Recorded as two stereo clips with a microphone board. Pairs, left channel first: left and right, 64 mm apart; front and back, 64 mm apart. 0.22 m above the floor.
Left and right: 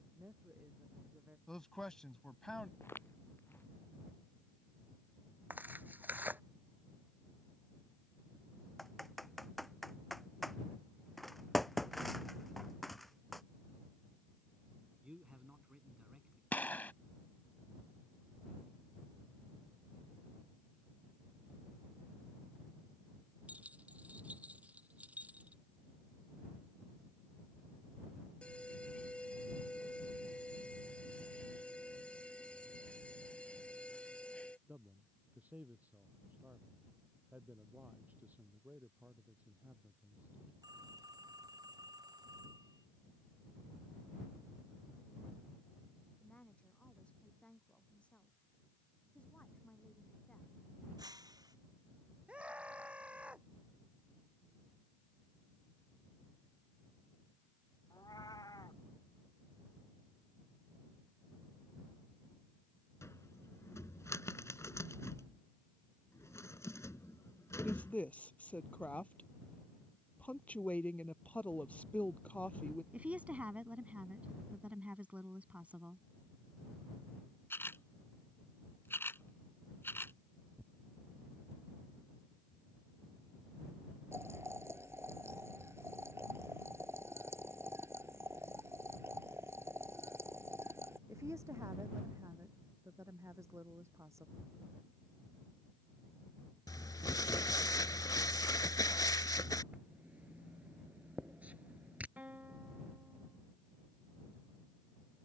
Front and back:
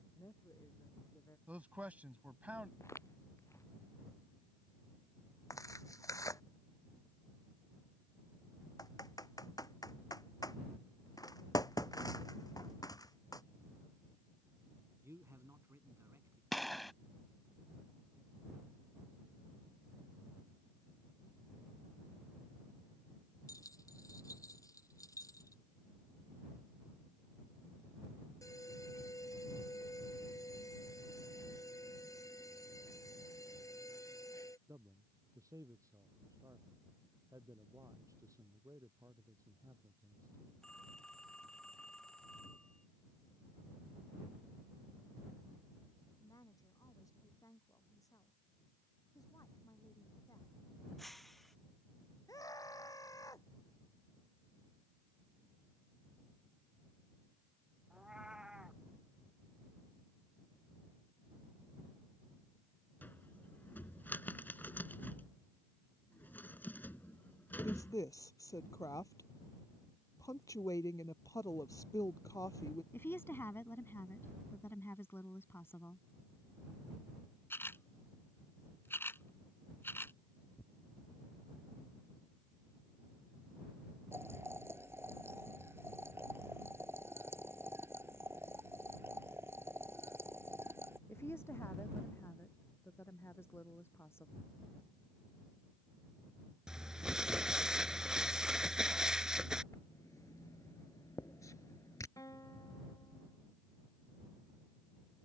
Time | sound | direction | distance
0.1 | a woman speaking | 30° right | ?
1.5 | a man speaking | 160° left | ?
2.8 | footsteps | 40° left | ?
5.5 | tearing paper | 25° right | ?
8.8 | typing on a keyboard | straight ahead | ?
15.0 | a man speaking | 160° right | ?
16.5 | a gunshot | 90° left | ?
23.5 | keys jangling | 20° right | ?
28.4 | an alarm | 20° left | ?
34.7 | a man speaking | 155° right | ?
40.6 | a phone ringing | 80° right | ?
46.2 | a woman speaking | 20° left | ?
51.0 | breaking glass | 90° right | ?
52.3 | a scream | 20° right | ?
57.9 | a cat meowing | 100° left | ?
63.0 | a cupboard door | 55° left | ?
67.6 | a woman speaking | 25° left | ?
72.9 | a woman speaking | 30° right | ?
77.5 | a camera shutter | 45° left | ?
80.6 | tearing paper | 5° right | ?
84.1 | boiling | 135° right | ?
91.1 | a woman speaking | 50° right | ?
94.4 | tearing paper | 100° left | ?
96.7 | crumpling | 100° left | ?
99.7 | writing | 25° right | ?
102.2 | a guitar | 25° right | ?